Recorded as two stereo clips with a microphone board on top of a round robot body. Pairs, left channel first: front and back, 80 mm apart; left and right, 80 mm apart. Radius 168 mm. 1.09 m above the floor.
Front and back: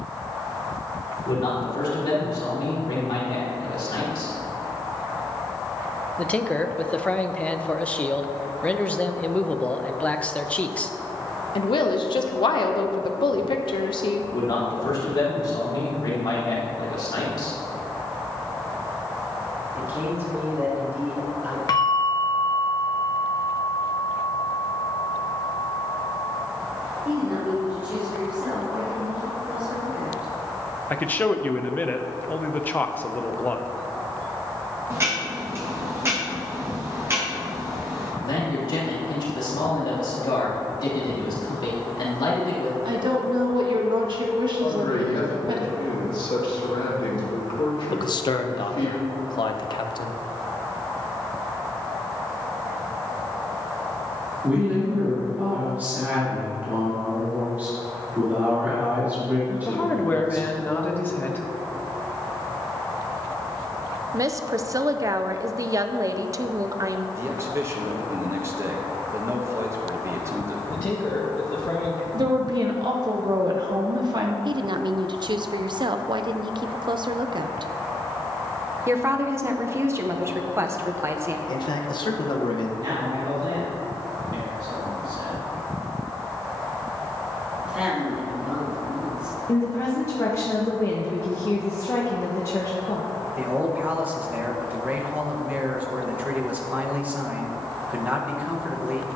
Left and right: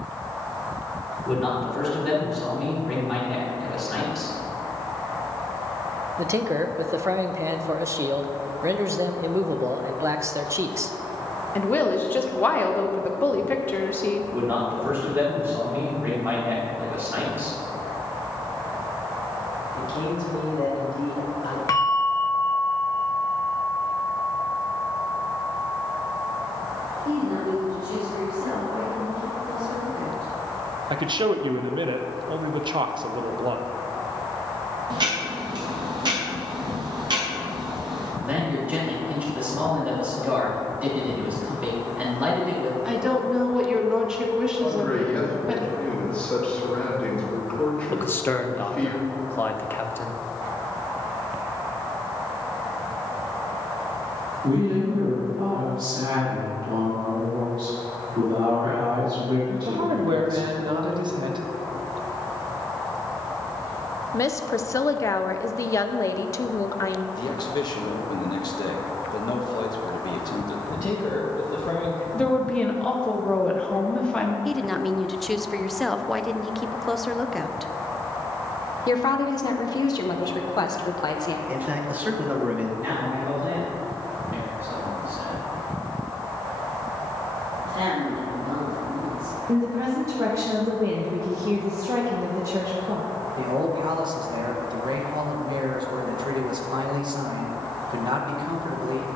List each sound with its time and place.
1.2 s a man speaking: straight ahead, 3.5 m
6.2 s a man speaking: 65° right, 0.8 m
11.6 s a woman speaking: 25° left, 0.8 m
14.3 s a man speaking: 30° right, 3.5 m
19.8 s a man speaking: 115° left, 1.9 m
21.7 s a bell: 40° left, 0.5 m
27.1 s a woman speaking: 115° right, 3.5 m
30.9 s a man speaking: 70° right, 0.6 m
34.9 s ticking: 120° right, 0.7 m
38.2 s a man speaking: 20° right, 3 m
42.9 s a woman speaking: 170° right, 1.7 m
44.6 s a man speaking: 15° left, 2.5 m
47.9 s a man speaking: 25° left, 0.8 m
54.4 s a woman speaking: 115° right, 3 m
59.6 s a woman speaking: 65° right, 1.1 m
64.1 s a woman speaking: 135° left, 0.7 m
67.2 s a man speaking: 125° left, 1.1 m
70.7 s a man speaking: 45° left, 1.6 m
72.1 s a woman speaking: 165° left, 0.9 m
74.5 s a woman speaking: straight behind, 0.6 m
78.9 s a woman speaking: 125° left, 1.0 m
81.5 s a man speaking: 20° right, 1.3 m
82.8 s a man speaking: 150° right, 3 m
87.6 s a woman speaking: 105° right, 3 m
89.5 s a woman speaking: 50° right, 1.2 m
93.4 s a man speaking: 110° right, 1.4 m